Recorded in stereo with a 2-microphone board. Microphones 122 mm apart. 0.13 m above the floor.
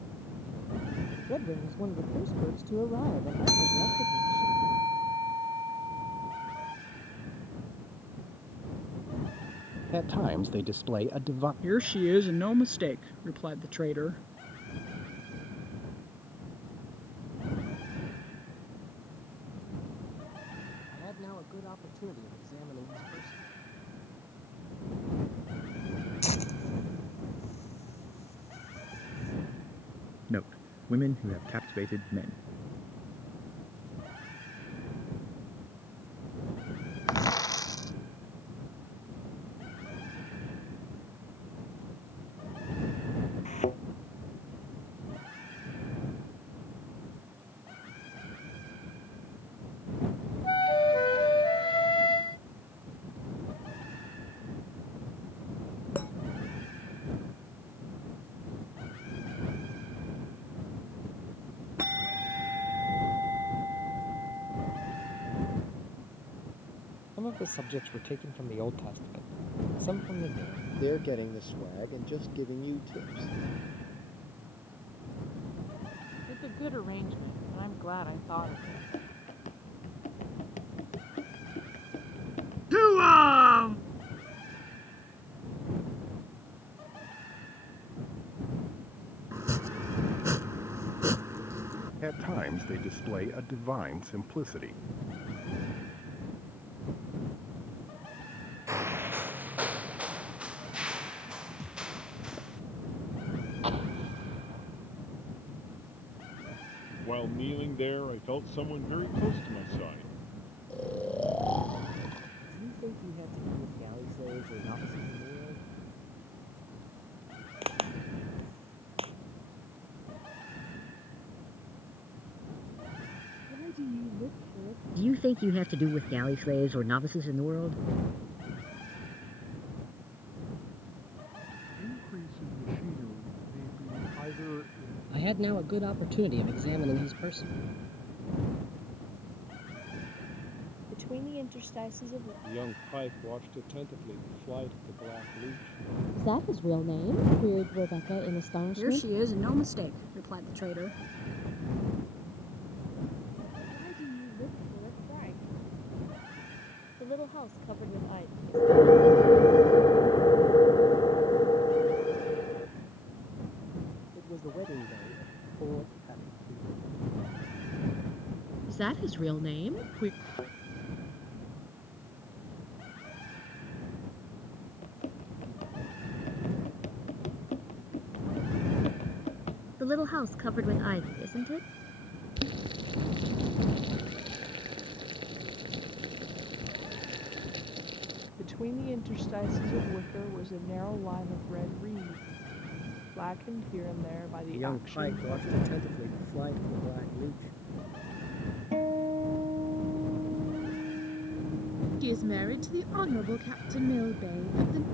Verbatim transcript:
Fredwing was one of the first birds to arrive and help with recognition. At times, they display a divine... Here she is, and no mistake, replied the trader. I have now a good opportunity of examining his person. Note: women who have captivated men. Some of the subjects were taken from the Old Testament, some from the New. They're getting the swag and just giving you tips. It's a good arrangement, and I'm glad I thought of it. To um! At times, they display a divine simplicity. While kneeling there, I felt someone very close to my side. Do you think you had to do with galley slaves or novices in the world? Why do you look for it? Do you think you have to do with galley slaves or novices in the world? Increase in machinery may be either... I had now a good opportunity of examining his person. Between the interstices of... The young pike watched attentively the flight of the black leech. Is that his real name? Queried Rebecca in astonishment. Here she is, and no mistake, replied the trader. Why do you look for a fright? The little house covered with ice. It was the wedding day of poor Patty. Is that his real name? Que The little house covered with ivy, isn't it? Between the interstices of wicker was a narrow line of red reed, blackened here and there by the, the young pike watched attentively the flight of the black leech. He is married to the Honourable Captain Millbay of the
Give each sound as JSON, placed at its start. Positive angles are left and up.
{"t": 1.3, "sound": "a man speaking", "side_deg": 25}
{"t": 3.5, "sound": "a bell", "side_deg": -30}
{"t": 9.9, "sound": "a man speaking", "side_deg": -15}
{"t": 11.6, "sound": "a woman speaking", "side_deg": -10}
{"t": 20.9, "sound": "a man speaking", "side_deg": 35}
{"t": 26.2, "sound": "tearing paper", "side_deg": 60}
{"t": 30.3, "sound": "a man speaking", "side_deg": -20}
{"t": 37.1, "sound": "a dropped coin", "side_deg": 30}
{"t": 43.5, "sound": "a thud", "side_deg": 75}
{"t": 50.4, "sound": "a flute", "side_deg": 45}
{"t": 56.0, "sound": "a clink", "side_deg": 15}
{"t": 61.8, "sound": "a bell", "side_deg": -20}
{"t": 67.2, "sound": "a man speaking", "side_deg": 15}
{"t": 70.8, "sound": "a man speaking", "side_deg": 40}
{"t": 76.3, "sound": "a woman speaking", "side_deg": 40}
{"t": 78.7, "sound": "running footsteps", "side_deg": 80}
{"t": 82.7, "sound": "a shout", "side_deg": -10}
{"t": 89.3, "sound": "chopping", "side_deg": -25}
{"t": 92.0, "sound": "a man speaking", "side_deg": -10}
{"t": 98.7, "sound": "footsteps", "side_deg": -25}
{"t": 101.6, "sound": "a thud", "side_deg": -25}
{"t": 103.6, "sound": "an explosion", "side_deg": -55}
{"t": 107.0, "sound": "a man speaking", "side_deg": 60}
{"t": 110.7, "sound": "snoring", "side_deg": 10}
{"t": 112.5, "sound": "a man speaking", "side_deg": -60}
{"t": 117.6, "sound": "a crack", "side_deg": -50}
{"t": 123.5, "sound": "a woman speaking", "side_deg": -55}
{"t": 125.0, "sound": "a man speaking", "side_deg": -15}
{"t": 131.8, "sound": "a man speaking", "side_deg": -5}
{"t": 135.1, "sound": "a man speaking", "side_deg": -50}
{"t": 140.9, "sound": "a woman speaking", "side_deg": -15}
{"t": 142.4, "sound": "a man speaking", "side_deg": -10}
{"t": 146.2, "sound": "a woman speaking", "side_deg": 50}
{"t": 148.8, "sound": "a woman speaking", "side_deg": -25}
{"t": 153.7, "sound": "a woman speaking", "side_deg": 85}
{"t": 157.0, "sound": "a woman speaking", "side_deg": 65}
{"t": 158.5, "sound": "a whoosh", "side_deg": 40}
{"t": 164.2, "sound": "a man speaking", "side_deg": 35}
{"t": 168.7, "sound": "a woman speaking", "side_deg": 0}
{"t": 170.2, "sound": "a thud", "side_deg": 35}
{"t": 174.8, "sound": "running footsteps", "side_deg": 85}
{"t": 179.8, "sound": "a woman speaking", "side_deg": -15}
{"t": 182.4, "sound": "boiling", "side_deg": -45}
{"t": 188.4, "sound": "a woman speaking", "side_deg": 5}
{"t": 194.5, "sound": "a man speaking", "side_deg": 20}
{"t": 198.7, "sound": "a guitar", "side_deg": -65}
{"t": 202.0, "sound": "a woman speaking", "side_deg": -35}